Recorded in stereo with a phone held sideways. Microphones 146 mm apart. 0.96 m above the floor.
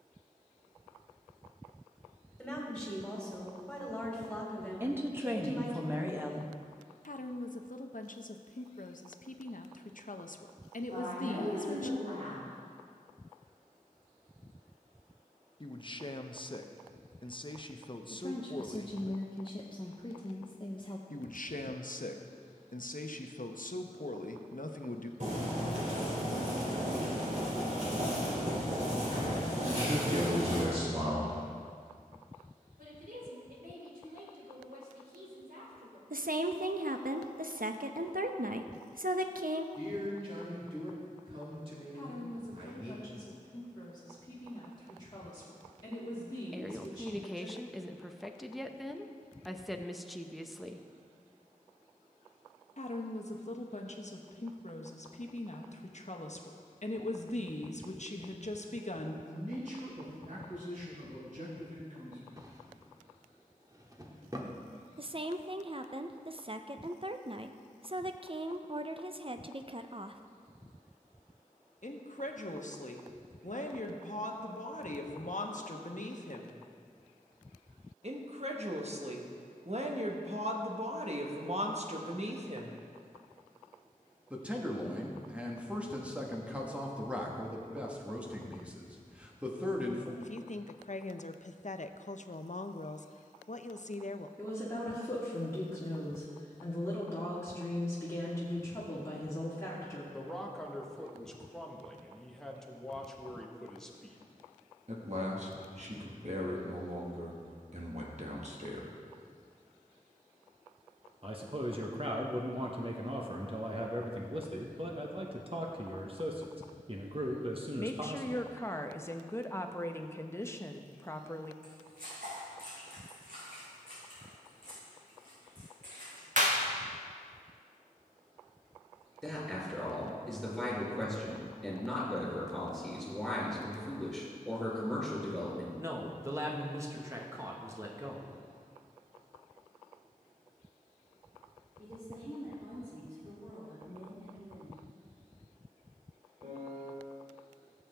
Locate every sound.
2.4 s a woman speaking: 5° left (ahead or behind), 2.5 m
4.8 s a woman speaking: 15° right (ahead or behind), 1.1 m
7.0 s a woman speaking: 65° left (ahead or behind), 0.6 m
10.9 s a woman speaking: 65° right (ahead or behind), 2.5 m
15.6 s a man speaking: 35° left (ahead or behind), 0.6 m
18.1 s a woman speaking: 35° left (ahead or behind), 0.8 m
21.1 s a man speaking: 70° left (ahead or behind), 0.8 m
25.2 s boiling: 60° right (ahead or behind), 2.5 m
29.6 s a man speaking: 40° right (ahead or behind), 2 m
32.8 s a woman speaking: 80° right, 3 m
36.1 s a woman speaking: 75° right (ahead or behind), 0.7 m
39.7 s a man speaking: 40° right (ahead or behind), 4.5 m
41.9 s a woman speaking: 30° left (ahead or behind), 2 m
46.5 s a woman speaking: centre (ahead or behind), 0.7 m
52.8 s a woman speaking: 50° left (ahead or behind), 1.0 m
59.2 s a man speaking: 60° right (ahead or behind), 5 m
62.4 s a drawer: 25° right (ahead or behind), 1.0 m
65.0 s a woman speaking: 40° right (ahead or behind), 0.5 m
71.8 s a woman speaking: 60° left (ahead or behind), 1.1 m
78.0 s a woman speaking: 50° right (ahead or behind), 1.2 m
84.3 s a man speaking: 10° right (ahead or behind), 1.4 m
90.2 s a woman speaking: 55° left (ahead or behind), 0.5 m
94.4 s a woman speaking: 20° left (ahead or behind), 1.7 m
100.1 s a man speaking: 5° left (ahead or behind), 1.3 m
104.9 s a man speaking: 50° right (ahead or behind), 1.6 m
111.2 s a man speaking: 40° right (ahead or behind), 0.9 m
117.8 s a woman speaking: 20° left (ahead or behind), 0.7 m
121.6 s footsteps: 75° right (ahead or behind), 4.5 m; by 126.3 s 60° right (ahead or behind), 6.5 m
126.4 s a clap: 60° right (ahead or behind), 1.4 m
129.2 s a man speaking: centre (ahead or behind), 4 m
135.8 s a man speaking: 20° right (ahead or behind), 1.3 m
141.8 s a woman speaking: 25° right (ahead or behind), 2.5 m
146.4 s a piano: 60° right (ahead or behind), 1.9 m